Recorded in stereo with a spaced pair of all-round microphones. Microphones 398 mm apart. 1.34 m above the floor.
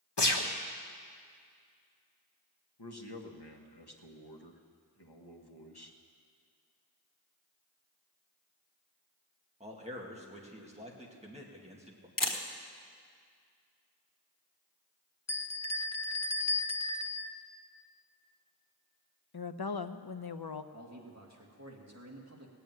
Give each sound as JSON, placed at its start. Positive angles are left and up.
{"t": 0.2, "sound": "a gunshot", "side_deg": 90, "distance_m": 1.4}
{"t": 2.8, "sound": "a man speaking", "side_deg": 70, "distance_m": 1.4}
{"t": 9.6, "sound": "a man speaking", "side_deg": -15, "distance_m": 2.0}
{"t": 12.2, "sound": "a camera shutter", "side_deg": 50, "distance_m": 1.5}
{"t": 15.3, "sound": "a bell", "side_deg": 40, "distance_m": 0.8}
{"t": 19.3, "sound": "a woman speaking", "side_deg": 65, "distance_m": 0.7}
{"t": 20.7, "sound": "a man speaking", "side_deg": -40, "distance_m": 2.5}